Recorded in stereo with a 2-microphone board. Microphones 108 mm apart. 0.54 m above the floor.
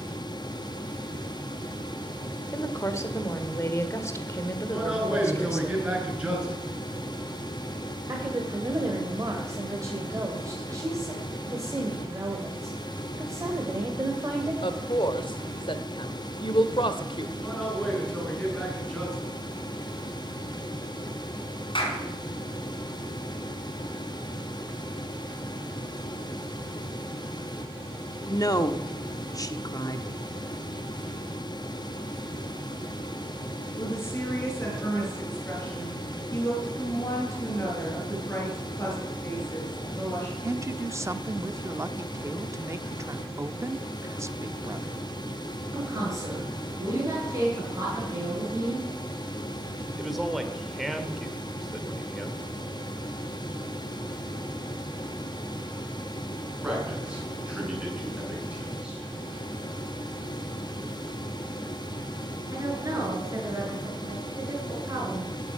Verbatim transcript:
In the course of the morning, Lady Augusta came into the room. No, no, wait until we get back to Judson. After the preliminary remarks in which she indulged, she said, with seeming irrelevance, that Saturday had been a fine day. Of course, said the Count. You will prosecute. No, no, wait until we get back to Judson. No, she cried. With a serious and earnest expression, he looked from one to another of the bright, pleasant faces of the lush. Can't you do something with your lucky tail to make the trap open? Asked Big Brother. Oh, Consul, will you not take a pot of ale with me? It is all I can give you, said Lady. Fragments attributed to Epictetus. I don't know, said the Rebel. It's a difficult problem.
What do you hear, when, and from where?
2.5 s a woman speaking: 30° left (ahead or behind), 1.8 m
4.7 s a man speaking: 10° right (ahead or behind), 6 m
8.1 s a woman speaking: 30° right (ahead or behind), 2 m
14.6 s a woman speaking: 55° left (ahead or behind), 1.5 m
17.4 s a man speaking: 5° left (ahead or behind), 7.5 m
21.8 s a clap: 55° left (ahead or behind), 4.5 m
28.3 s a woman speaking: 40° left (ahead or behind), 1.2 m
33.8 s a woman speaking: 25° left (ahead or behind), 7.5 m
40.4 s a woman speaking: 30° right (ahead or behind), 0.8 m
45.7 s a woman speaking: 30° right (ahead or behind), 6.5 m
50.0 s a man speaking: centre (ahead or behind), 2 m
56.6 s a man speaking: 10° right (ahead or behind), 7 m
62.5 s a woman speaking: 35° right (ahead or behind), 6.5 m